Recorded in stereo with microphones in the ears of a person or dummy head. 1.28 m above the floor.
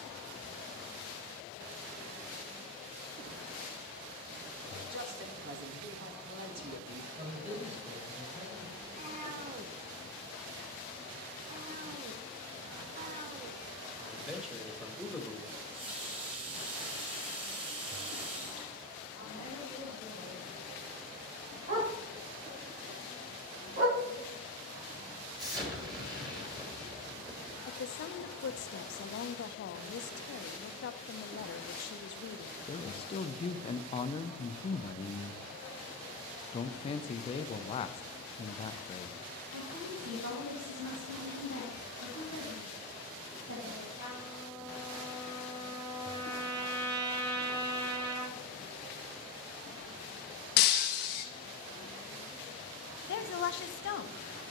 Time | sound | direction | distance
4.7 | a man speaking | 60° right (ahead or behind) | 1.6 m
7.2 | a man speaking | 35° right (ahead or behind) | 5 m
8.8 | a cat meowing | 30° right (ahead or behind) | 0.7 m
14.1 | a man speaking | centre (ahead or behind) | 1.4 m
15.5 | a running tap | 35° right (ahead or behind) | 3.5 m
19.2 | a woman speaking | 80° right | 5 m
21.7 | a dog barking | 50° right (ahead or behind) | 2.5 m
25.4 | an explosion | 25° right (ahead or behind) | 2.5 m
27.7 | a woman speaking | 60° left (ahead or behind) | 0.7 m
32.7 | a man speaking | 30° left (ahead or behind) | 0.6 m
39.5 | a woman speaking | 80° right | 2 m
44.0 | a trumpet | 25° right (ahead or behind) | 5 m
50.6 | breaking glass | 40° left (ahead or behind) | 0.6 m
53.1 | a woman speaking | 60° left (ahead or behind) | 0.8 m